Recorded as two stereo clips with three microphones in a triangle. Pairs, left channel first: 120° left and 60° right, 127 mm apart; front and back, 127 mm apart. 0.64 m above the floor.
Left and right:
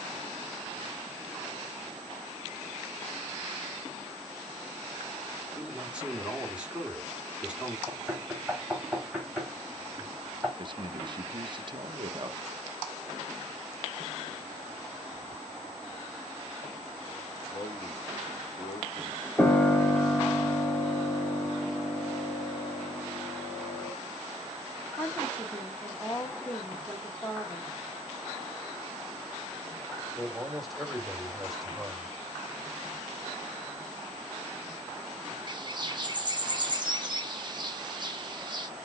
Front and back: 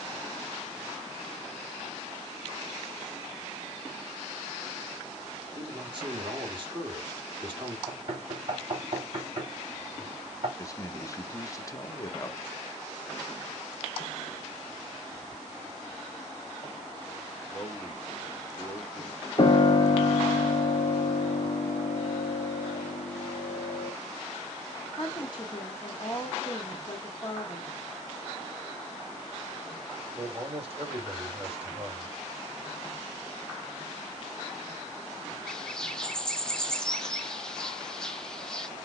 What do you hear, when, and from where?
5.5 s a man speaking: 140° right, 1.8 m
7.9 s knocking: 145° right, 2.5 m
10.6 s a man speaking: 50° right, 0.7 m
17.5 s a man speaking: 80° left, 1.6 m
19.4 s a piano: 50° left, 1.0 m
25.0 s a woman speaking: 45° left, 1.5 m
30.1 s a man speaking: 150° right, 1.9 m
35.5 s a bird: 80° right, 0.6 m